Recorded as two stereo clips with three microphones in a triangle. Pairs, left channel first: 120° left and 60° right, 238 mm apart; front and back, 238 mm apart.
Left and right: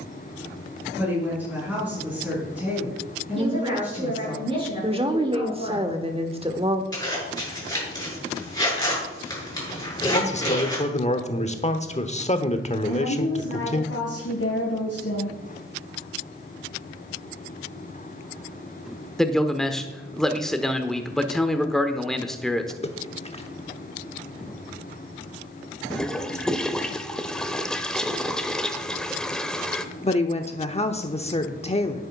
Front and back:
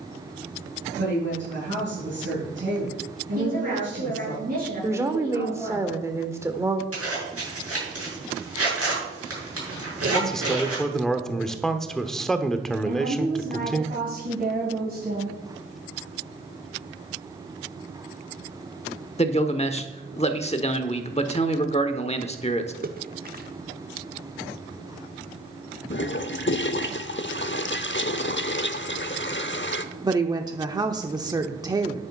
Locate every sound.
1.0 s a woman speaking: 145° right, 5.5 m
3.4 s a woman speaking: 125° right, 6 m
4.8 s a woman speaking: 110° right, 1.3 m
6.9 s a zipper: 165° right, 7 m
10.1 s a man speaking: 85° left, 1.0 m
12.8 s a woman speaking: 130° left, 2.5 m
19.2 s a man speaking: 35° left, 1.1 m
22.8 s a splash: 170° left, 1.0 m
25.9 s a toilet flushing: 35° left, 0.8 m
30.0 s a woman speaking: 125° left, 0.7 m